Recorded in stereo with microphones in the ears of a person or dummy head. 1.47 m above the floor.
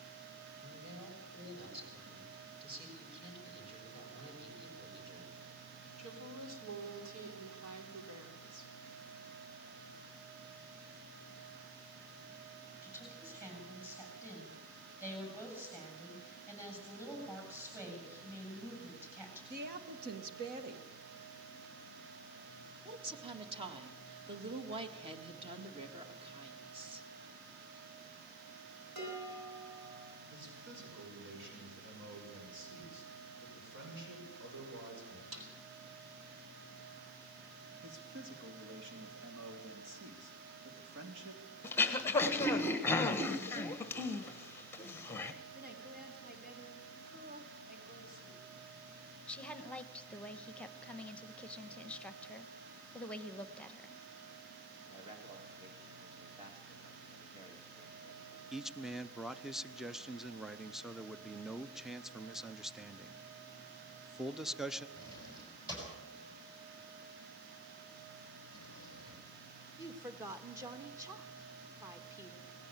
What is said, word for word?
You may not realize it, to see that you can't imagine without one of you equally determined. Chivalrous loyalty and kind forbearance. She took his hand and stepped in. They were both standing, and as the little bark swayed, he made a movement to catch it. The Appleton's Betty. Once upon a time, the little white hen had done the river a kindness. His physical relation to Emma then ceased, but the friendship otherwise went. His physical relation with Emma then ceased, but the friendship. Then I go down to my bedroom. Oh, I go to sleep. She hadn't liked the way he kept coming into the kitchen to instruct her, or the way he looked at her. Each man brought his suggestions in writing so there would be no chance for misunderstanding. Full discussion. You've forgotten Johnny Chuck, cried Peter.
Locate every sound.
0.6 s a man speaking: 30° right (ahead or behind), 6.5 m
6.0 s a woman speaking: 85° right, 3.5 m
12.8 s a woman speaking: 15° right (ahead or behind), 7 m
19.5 s a woman speaking: 55° right (ahead or behind), 1.4 m
22.9 s a woman speaking: 30° right (ahead or behind), 2 m
28.9 s dishes clattering: 60° right (ahead or behind), 9.5 m
30.3 s a man speaking: 65° right (ahead or behind), 7 m
35.3 s a snare drum: 75° right (ahead or behind), 3.5 m
37.8 s a man speaking: 65° right (ahead or behind), 3 m
41.6 s throat clearing: 15° left (ahead or behind), 1.2 m
45.5 s a woman speaking: 45° right (ahead or behind), 3 m
49.2 s a woman speaking: 5° left (ahead or behind), 1.2 m
54.9 s a man speaking: 30° right (ahead or behind), 2 m
58.5 s a man speaking: 5° right (ahead or behind), 0.6 m
65.0 s a drawer: 25° right (ahead or behind), 7 m
69.8 s a woman speaking: 15° right (ahead or behind), 1.5 m